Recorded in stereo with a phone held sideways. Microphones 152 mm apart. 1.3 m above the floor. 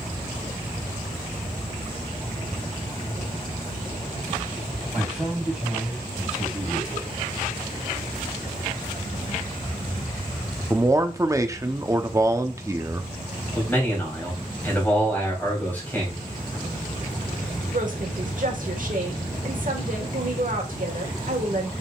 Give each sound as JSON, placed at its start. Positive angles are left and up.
{"t": 4.9, "sound": "a man speaking", "side_deg": -5, "distance_m": 3.5}
{"t": 10.7, "sound": "a man speaking", "side_deg": -20, "distance_m": 0.6}
{"t": 13.5, "sound": "a man speaking", "side_deg": 10, "distance_m": 3.0}
{"t": 17.7, "sound": "a woman speaking", "side_deg": -60, "distance_m": 1.3}